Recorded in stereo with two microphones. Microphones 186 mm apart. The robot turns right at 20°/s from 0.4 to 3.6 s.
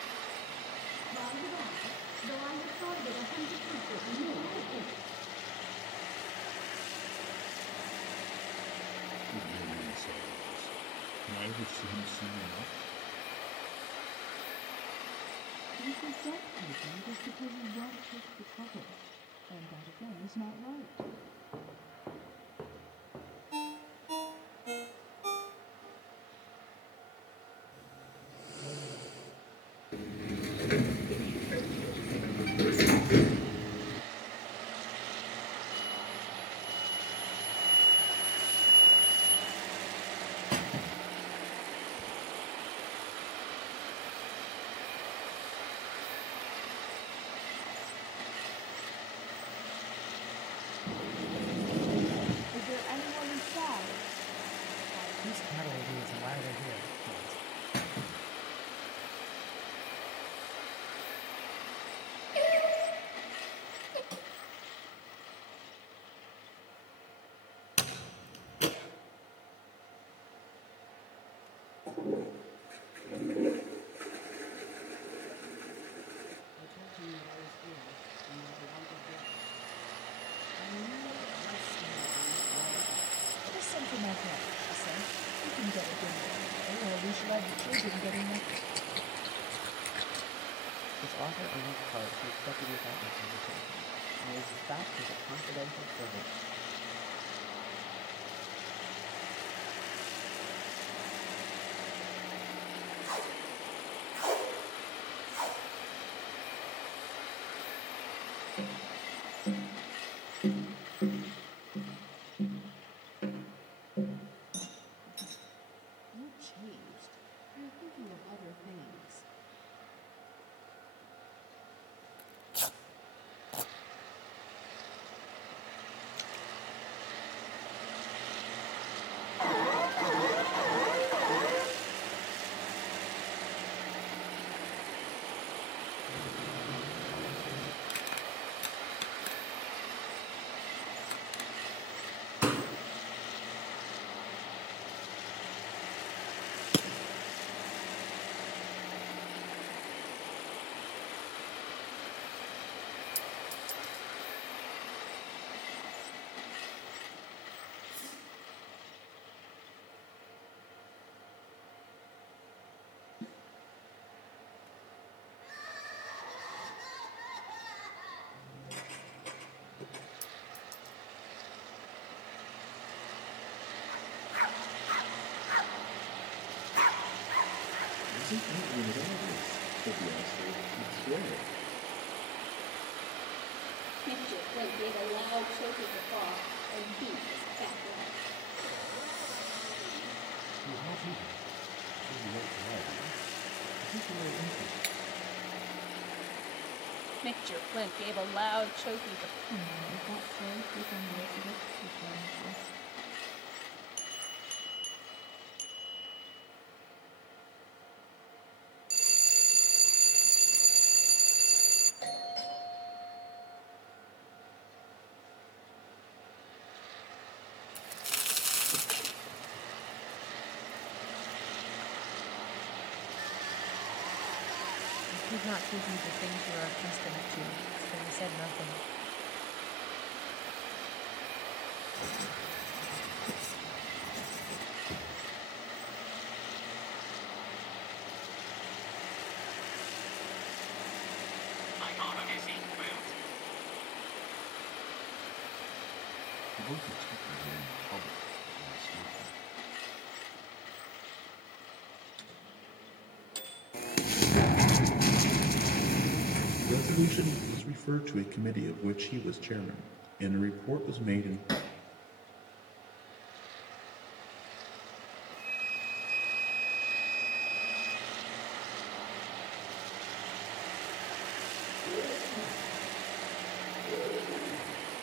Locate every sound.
1.1 s a woman speaking: 30° right, 4 m; by 4.9 s 20° left, 4 m
3.9 s a woman speaking: 35° right (ahead or behind), 6 m
9.3 s a man speaking: 45° left (ahead or behind), 2.0 m
15.8 s a woman speaking: 20° left (ahead or behind), 1.7 m
21.0 s footsteps: 5° right (ahead or behind), 2 m; by 23.4 s 5° left (ahead or behind), 3 m
23.5 s a ringtone: 40° right (ahead or behind), 0.9 m
27.7 s snoring: 15° left (ahead or behind), 5 m
29.9 s a sliding door: 60° left (ahead or behind), 0.5 m
35.7 s an explosion: 20° left (ahead or behind), 3.5 m
40.5 s a squeak: 45° right (ahead or behind), 0.6 m
42.0 s a squeak: 60° left (ahead or behind), 1.7 m
50.9 s a sliding door: 35° right (ahead or behind), 2.5 m
52.5 s a woman speaking: 15° right (ahead or behind), 1.6 m
55.2 s a man speaking: 15° right (ahead or behind), 0.9 m
57.7 s a squeak: 60° left (ahead or behind), 0.5 m
62.4 s singing: 50° left (ahead or behind), 1.6 m
64.1 s a snare drum: 25° right (ahead or behind), 1.6 m
67.8 s a door slam: 40° left (ahead or behind), 2 m
71.9 s a toilet flushing: 10° right (ahead or behind), 2.5 m
76.6 s a man speaking: 35° left (ahead or behind), 2.5 m
79.2 s an explosion: 40° left (ahead or behind), 4 m
80.6 s a man speaking: 65° left (ahead or behind), 3.5 m
82.0 s a bell: 50° left (ahead or behind), 0.7 m
83.5 s a woman speaking: 40° right (ahead or behind), 1.2 m
87.5 s chewing: 50° left (ahead or behind), 3.5 m
91.0 s a man speaking: 20° right (ahead or behind), 1.2 m
103.0 s tape being pulled: 15° right (ahead or behind), 9.5 m
108.6 s tapping: 50° left (ahead or behind), 9.5 m
114.5 s a rattle: 15° right (ahead or behind), 5.5 m
116.1 s a woman speaking: 40° right (ahead or behind), 2.5 m
122.2 s tearing paper: 30° left (ahead or behind), 0.9 m
126.2 s dripping: 15° right (ahead or behind), 0.9 m
129.4 s an alarm: 15° left (ahead or behind), 2.5 m
136.1 s boiling: 35° left (ahead or behind), 3 m
137.8 s crushing: 75° left (ahead or behind), 0.6 m
142.4 s a door slam: 10° right (ahead or behind), 1.6 m
146.7 s breaking glass: 30° left (ahead or behind), 1.9 m
153.2 s a clink: 10° right (ahead or behind), 2.5 m
157.9 s a whoosh: 45° left (ahead or behind), 8.5 m
163.2 s a snare drum: 70° left (ahead or behind), 1.0 m
165.4 s crying: 5° right (ahead or behind), 9 m
168.3 s dishes clattering: 45° left (ahead or behind), 5 m
170.2 s a clink: 60° right (ahead or behind), 1.5 m
173.9 s a dog barking: 80° left, 3.5 m
178.0 s a man speaking: 55° right (ahead or behind), 4 m
184.1 s a woman speaking: 45° right (ahead or behind), 8 m
188.6 s a cupboard door: 70° right (ahead or behind), 3.5 m
190.7 s a man speaking: 45° left (ahead or behind), 1.9 m
194.8 s breaking glass: 75° right (ahead or behind), 2.5 m
197.2 s a woman speaking: centre (ahead or behind), 1.1 m
199.5 s a woman speaking: 30° left (ahead or behind), 2.5 m
204.0 s a bell: 50° right (ahead or behind), 7.5 m
208.9 s a bell: 70° right (ahead or behind), 0.9 m
212.0 s a doorbell: 65° left (ahead or behind), 7.5 m
217.8 s a crack: centre (ahead or behind), 2 m
223.1 s crying: 25° right (ahead or behind), 1.1 m
225.1 s a woman speaking: 10° left (ahead or behind), 0.9 m
231.9 s writing: 65° left (ahead or behind), 1.1 m
234.9 s a thud: 45° left (ahead or behind), 4.5 m
241.8 s whispering: 5° left (ahead or behind), 1.7 m
246.6 s a man speaking: 25° left (ahead or behind), 1.7 m
252.2 s a microwave: 20° right (ahead or behind), 5 m
253.7 s an explosion: 55° left (ahead or behind), 0.7 m
256.6 s a man speaking: 50° right (ahead or behind), 3 m
261.5 s hammering: 20° left (ahead or behind), 2.0 m
265.3 s a flute: 60° left (ahead or behind), 2.5 m
271.8 s a zipper: 20° left (ahead or behind), 4.5 m